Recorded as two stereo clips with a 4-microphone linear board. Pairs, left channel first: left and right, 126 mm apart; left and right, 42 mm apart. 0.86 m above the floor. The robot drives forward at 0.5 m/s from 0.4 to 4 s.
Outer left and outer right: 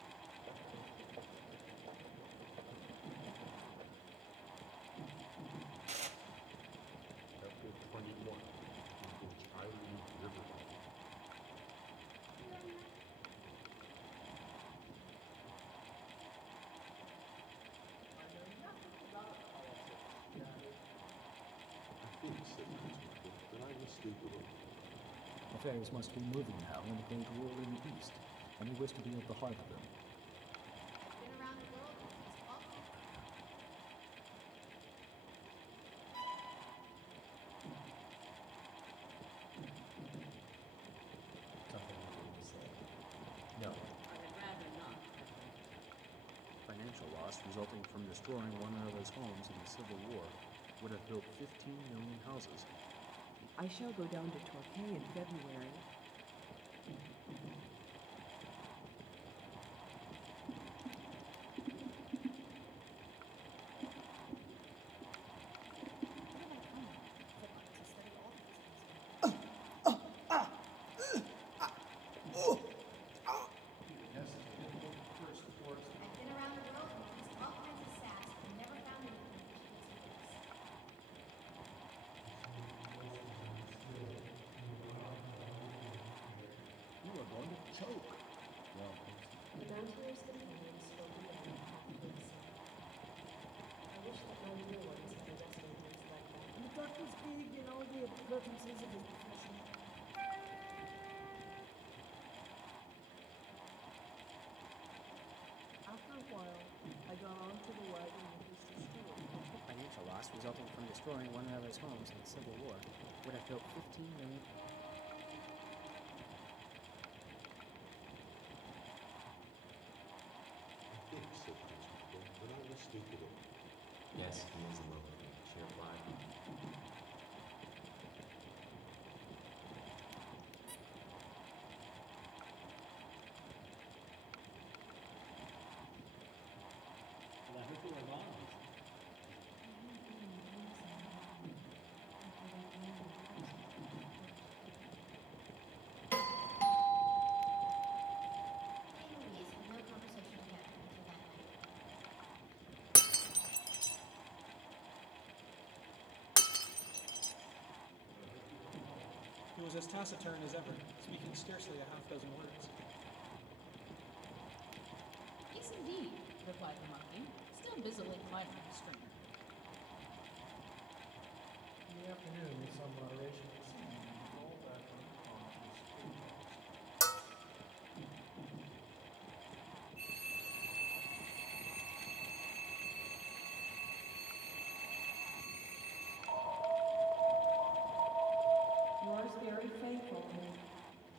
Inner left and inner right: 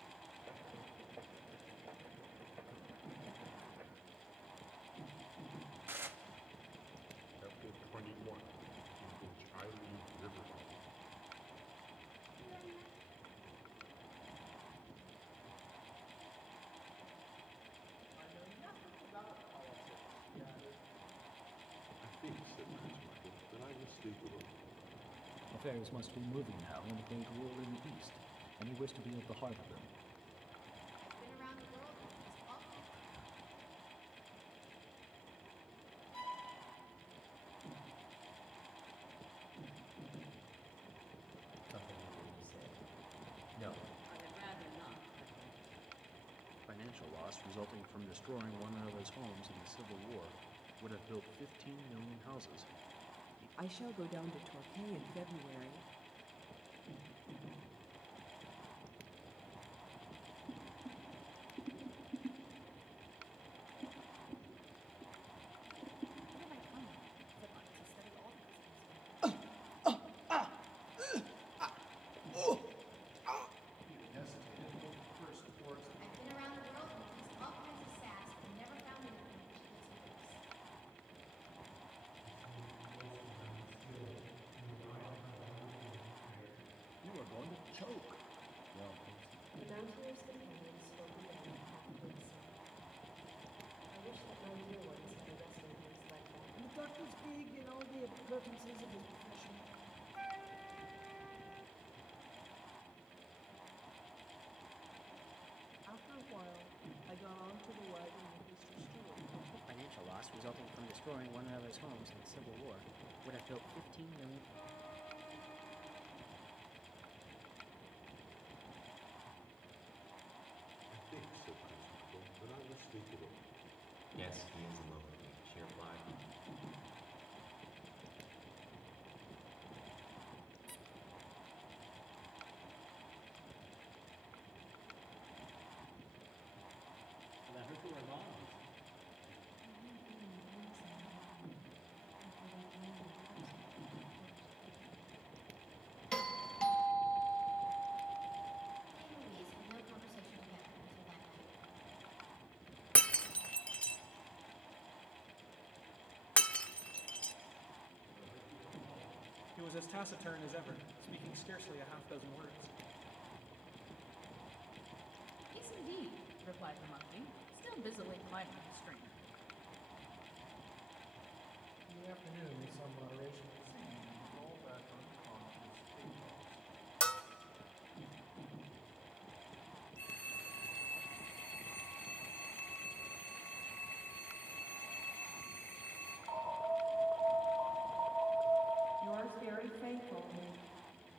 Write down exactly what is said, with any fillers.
Chapter twenty-one, the Chinese River. I know nothing about politics. I think so. Then I just sleep with them. Affairs must be moving now in a great war in the east, and we wish to be at the heart of them. Been around the world with these politics. Nothing to say. No. I would rather not. Financial loss resulting from destroying one another's homes in the Civil War would have built fifteen million houses. I shall go down to Torquay in February. After a while, I got onto the wagon with Mister Stewart. Financial loss resulting from destroying one another's homes in the Civil War would have built fifteen million. Yes, he is a little bit careful. La who are wrong. He was as taciturn as ever, speaking scarcely a half dozen words. Yes, indeed, replied the monkey, still busily climbing the string. In the afternoon, with some moderation, we roll back on the pond to the school house. Yours very faithfully,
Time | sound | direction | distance
5.9 | dishes clattering | 70° right (ahead or behind) | 0.6 m
7.4 | a man speaking | 45° left (ahead or behind) | 2 m
12.4 | a child speaking | 5° right (ahead or behind) | 1.0 m
18.2 | a woman speaking | 25° left (ahead or behind) | 3 m
22.0 | a man speaking | 45° left (ahead or behind) | 1.7 m
25.5 | a man speaking | 30° right (ahead or behind) | 0.8 m
31.0 | a woman speaking | centre (ahead or behind) | 3.5 m
32.9 | whispering | 15° right (ahead or behind) | 0.7 m
36.1 | a violin | 30° left (ahead or behind) | 8.5 m
41.7 | a man speaking | 40° left (ahead or behind) | 2.0 m
44.1 | a woman speaking | 5° right (ahead or behind) | 3 m
46.7 | a man speaking | 25° right (ahead or behind) | 0.6 m
53.6 | a woman speaking | 10° right (ahead or behind) | 0.6 m
60.5 | boiling | 20° right (ahead or behind) | 1.4 m
66.3 | a woman speaking | 55° right (ahead or behind) | 1.6 m
69.2 | a shout | 25° right (ahead or behind) | 0.5 m
73.9 | a man speaking | 10° right (ahead or behind) | 5 m
76.0 | a woman speaking | 20° left (ahead or behind) | 5.5 m
82.2 | a man speaking | 65° left (ahead or behind) | 9.5 m
87.0 | a man speaking | 45° left (ahead or behind) | 1.1 m
89.6 | a woman speaking | 40° right (ahead or behind) | 4.5 m
96.5 | a man speaking | 15° left (ahead or behind) | 1.5 m
100.2 | a flute | 15° right (ahead or behind) | 0.8 m
105.9 | a woman speaking | 20° right (ahead or behind) | 1.1 m
109.7 | a man speaking | 25° right (ahead or behind) | 0.5 m
114.5 | a violin | 65° left (ahead or behind) | 2 m
120.9 | a man speaking | 75° left (ahead or behind) | 2 m
124.2 | a man speaking | 40° left (ahead or behind) | 1.8 m
130.7 | a squeak | 5° left (ahead or behind) | 0.5 m
137.5 | a man speaking | 55° right (ahead or behind) | 1.9 m
139.6 | a woman speaking | 10° right (ahead or behind) | 3.5 m
146.1 | a doorbell | 20° left (ahead or behind) | 1.1 m
148.9 | a woman speaking | 5° right (ahead or behind) | 5 m
152.9 | breaking glass | 35° left (ahead or behind) | 0.6 m
158.1 | a man speaking | 35° left (ahead or behind) | 10 m
159.6 | a man speaking | 55° left (ahead or behind) | 1.2 m
165.5 | a woman speaking | 50° left (ahead or behind) | 1.4 m
171.9 | a man speaking | 10° right (ahead or behind) | 3.5 m
173.6 | a man speaking | 70° left (ahead or behind) | 4 m
177.0 | a bell | 25° left (ahead or behind) | 0.5 m
180.0 | a phone ringing | 70° left (ahead or behind) | 3.5 m
186.3 | an alarm | 60° right (ahead or behind) | 3 m
189.0 | a woman speaking | 45° left (ahead or behind) | 4.5 m